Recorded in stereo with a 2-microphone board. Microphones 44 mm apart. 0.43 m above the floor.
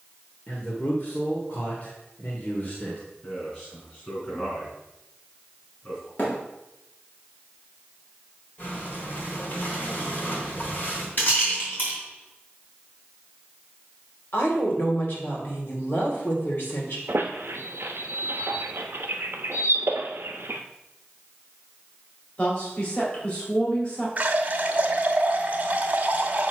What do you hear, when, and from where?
0.5 s a man speaking: 40° left (ahead or behind), 1.4 m
3.2 s a man speaking: 25° left (ahead or behind), 4 m
6.2 s a thud: 45° left (ahead or behind), 2.5 m
8.6 s breathing: 45° left (ahead or behind), 1.8 m
11.2 s a rattle: 45° left (ahead or behind), 3.5 m
14.3 s a woman speaking: 55° left (ahead or behind), 2 m
17.1 s a squeak: 70° right (ahead or behind), 0.8 m
22.4 s a woman speaking: 30° left (ahead or behind), 2 m
24.2 s a running tap: 40° right (ahead or behind), 1.0 m